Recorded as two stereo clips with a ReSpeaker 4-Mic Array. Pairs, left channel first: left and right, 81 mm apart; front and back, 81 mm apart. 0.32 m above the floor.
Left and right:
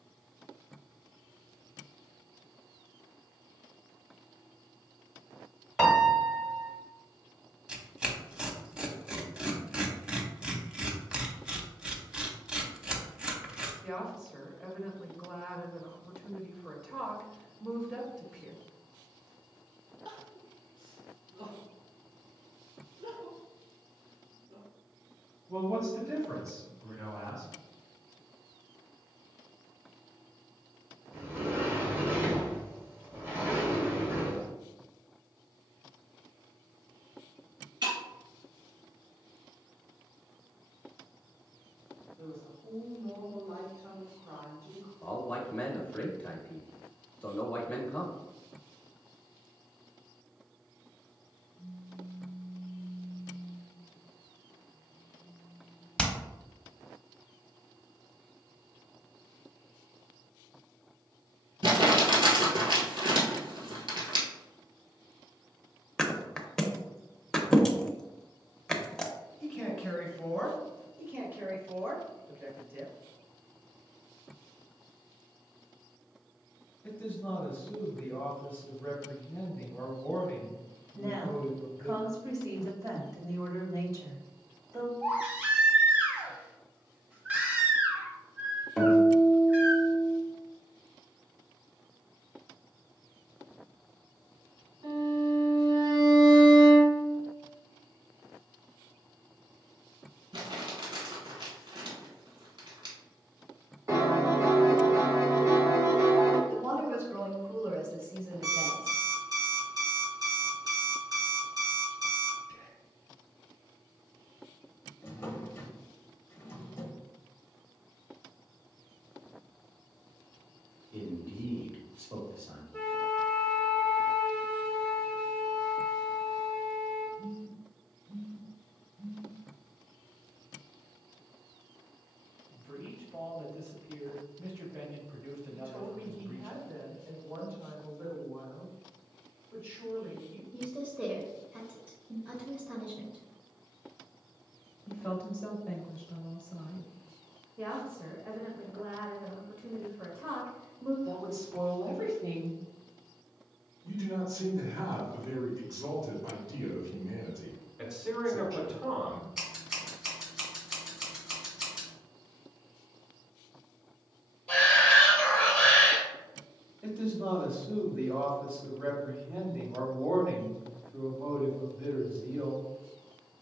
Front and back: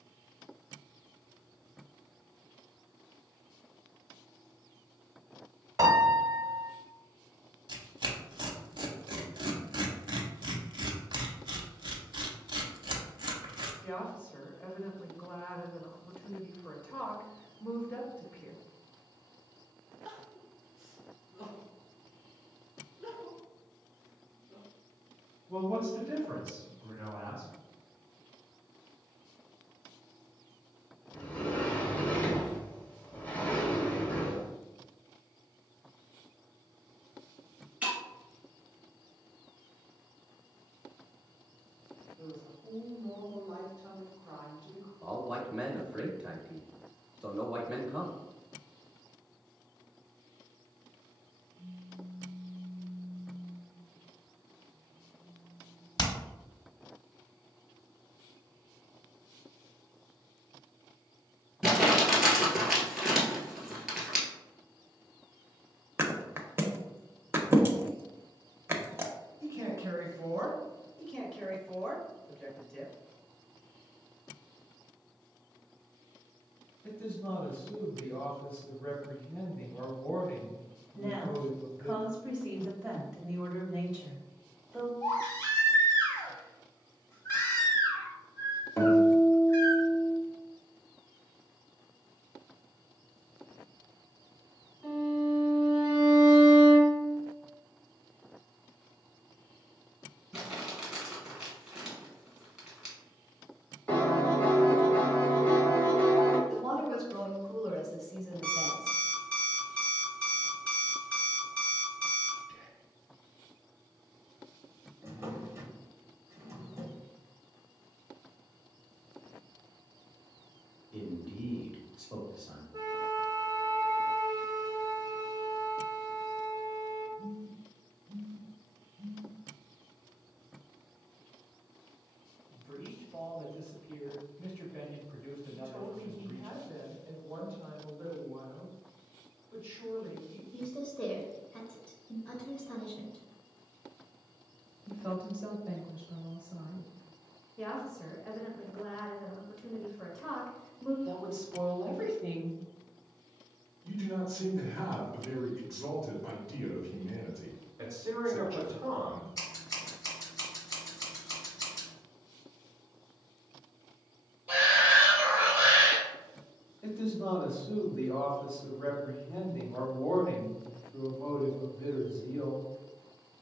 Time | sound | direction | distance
5.8 | a piano | straight behind | 1.1 m
7.7 | tearing paper | 170° right | 0.7 m
13.8 | a woman speaking | 15° right | 0.9 m
20.1 | crying | 100° right | 1.4 m
25.5 | a man speaking | 110° right | 1.8 m
31.1 | a sliding door | 50° right | 1.0 m
37.8 | breaking glass | 105° right | 1.6 m
42.2 | a woman speaking | 110° right | 1.3 m
45.0 | a man speaking | 125° left | 0.9 m
51.6 | a pop | 45° left | 1.0 m
56.0 | hammering | 15° left | 0.8 m
61.6 | crumpling | 95° right | 1.3 m
66.0 | a thud | 165° left | 0.5 m
69.4 | a man speaking | 170° right | 1.7 m
71.0 | a man speaking | 70° right | 1.0 m
76.8 | a man speaking | 45° left | 1.6 m
81.0 | a woman speaking | 105° right | 1.7 m
85.0 | a baby crying | 30° right | 1.1 m
88.8 | a guitar | 5° left | 1.0 m
94.8 | a violin | 100° right | 1.5 m
100.3 | crumpling | 95° right | 1.7 m
103.9 | a piano | 65° right | 1.4 m
106.5 | a woman speaking | 90° right | 1.3 m
108.4 | an alarm clock | 70° right | 1.2 m
112.5 | whispering | 100° left | 1.0 m
115.0 | a drawer | 135° left | 0.7 m
120.9 | a man speaking | 110° right | 1.3 m
122.7 | a flute | 165° left | 1.4 m
127.2 | a phone buzzing | 155° right | 0.6 m
132.5 | a man speaking | 65° right | 1.7 m
135.5 | a woman speaking | 135° right | 1.7 m
140.5 | a woman speaking | 50° right | 0.8 m
144.9 | a woman speaking | 135° left | 1.1 m
147.6 | a woman speaking | 85° right | 1.0 m
151.1 | a woman speaking | 100° right | 1.6 m
153.8 | a man speaking | 95° right | 1.9 m
157.8 | a man speaking | 170° right | 1.1 m
159.4 | scissors | 10° right | 1.5 m
164.5 | a shout | 140° left | 1.5 m
166.8 | a man speaking | 35° right | 1.6 m